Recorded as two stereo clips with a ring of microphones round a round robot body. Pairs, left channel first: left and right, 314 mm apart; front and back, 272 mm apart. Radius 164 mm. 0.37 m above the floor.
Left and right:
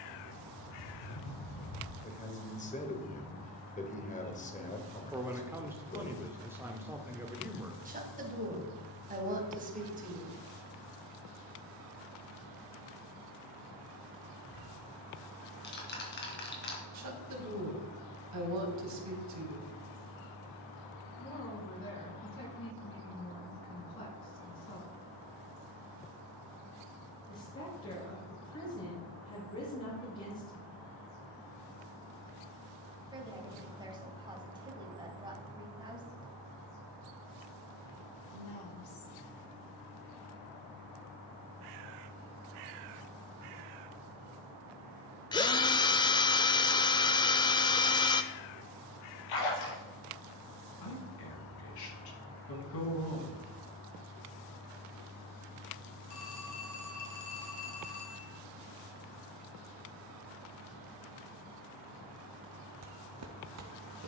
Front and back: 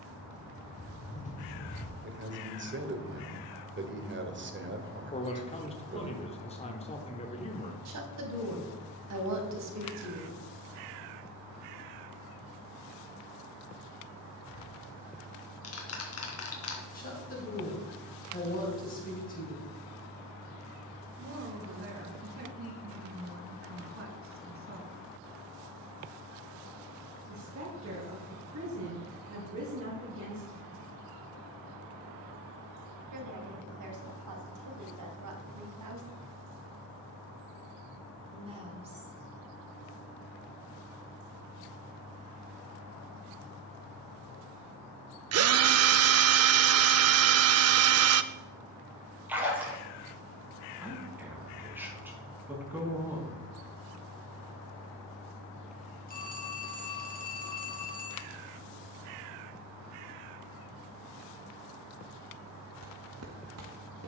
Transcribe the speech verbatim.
It has been said of him that he had a sad heart. For when it comes to funny business, I'm something of a humor. Shut the door. I want to speak to you. Shut the door. I want to speak to you. More over there. The technique is more complex and subtle. The specter of the prison had risen up against him. Here there is there's a possibility that brought three thousand. Mouse. I'm impatient, but go on.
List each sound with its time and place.
0.1 s a rattle: 65° left, 3.5 m
2.0 s a man speaking: 150° left, 1.7 m
5.1 s a man speaking: 20° right, 1.1 m
7.8 s a woman speaking: 155° right, 2.5 m
14.5 s ticking: 30° left, 2.5 m
16.9 s a woman speaking: 60° right, 3 m
21.2 s a woman speaking: 145° left, 4.5 m
27.3 s a woman speaking: 140° left, 4 m
33.1 s a woman speaking: 165° right, 2.5 m
38.3 s a woman speaking: 115° left, 5 m
45.3 s a drill: 165° left, 0.7 m
49.3 s a splash: 95° left, 4.5 m
50.8 s a man speaking: 95° left, 4.5 m
56.1 s a phone ringing: 60° left, 2.5 m
62.8 s footsteps: 135° right, 1.1 m; by 64.1 s 130° right, 1.9 m